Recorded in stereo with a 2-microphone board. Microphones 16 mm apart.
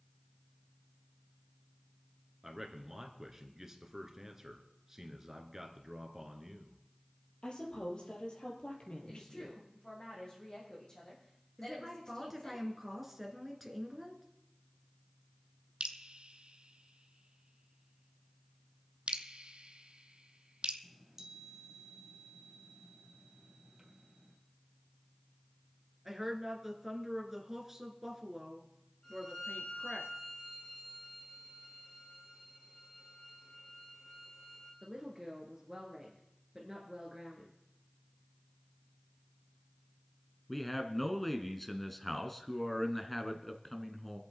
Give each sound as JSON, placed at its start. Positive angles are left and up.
{"t": 2.4, "sound": "a man speaking", "side_deg": -20, "distance_m": 2.0}
{"t": 7.4, "sound": "a woman speaking", "side_deg": 65, "distance_m": 3.5}
{"t": 9.1, "sound": "a woman speaking", "side_deg": 40, "distance_m": 6.0}
{"t": 11.6, "sound": "a woman speaking", "side_deg": -10, "distance_m": 2.0}
{"t": 15.8, "sound": "dripping", "side_deg": -80, "distance_m": 0.8}
{"t": 20.8, "sound": "a chime", "side_deg": -20, "distance_m": 3.0}
{"t": 26.1, "sound": "a woman speaking", "side_deg": -15, "distance_m": 2.5}
{"t": 29.0, "sound": "a violin", "side_deg": 55, "distance_m": 5.5}
{"t": 34.8, "sound": "a woman speaking", "side_deg": -20, "distance_m": 2.0}
{"t": 40.5, "sound": "a man speaking", "side_deg": 5, "distance_m": 1.1}